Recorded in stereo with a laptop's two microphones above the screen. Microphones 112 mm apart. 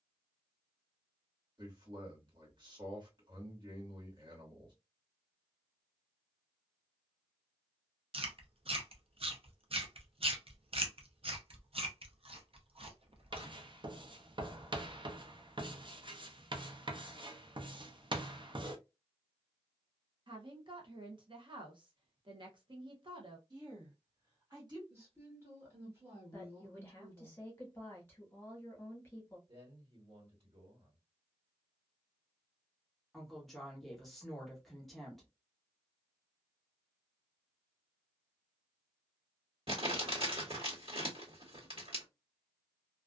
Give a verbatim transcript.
They fled like soft, ungainly animals. Having got her into the house, the next thing he thought of Here, I do the spindle and the flywheel. But you would have to say goodbye to all your own people. Then he wanted to go on. Uncle John gave a snort of contempt.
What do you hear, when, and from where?
1.6 s a man speaking: 45° right (ahead or behind), 1.3 m
8.1 s chewing: 60° right (ahead or behind), 0.5 m
13.3 s writing: 45° right (ahead or behind), 0.6 m
20.3 s a woman speaking: 45° right (ahead or behind), 0.6 m
23.5 s a woman speaking: 40° right (ahead or behind), 1.2 m
24.9 s a woman speaking: 25° right (ahead or behind), 1.0 m
26.3 s a woman speaking: 20° left (ahead or behind), 1.1 m
29.5 s a man speaking: 55° right (ahead or behind), 1.5 m
33.1 s a woman speaking: centre (ahead or behind), 0.9 m
39.7 s crumpling: 55° right (ahead or behind), 1.3 m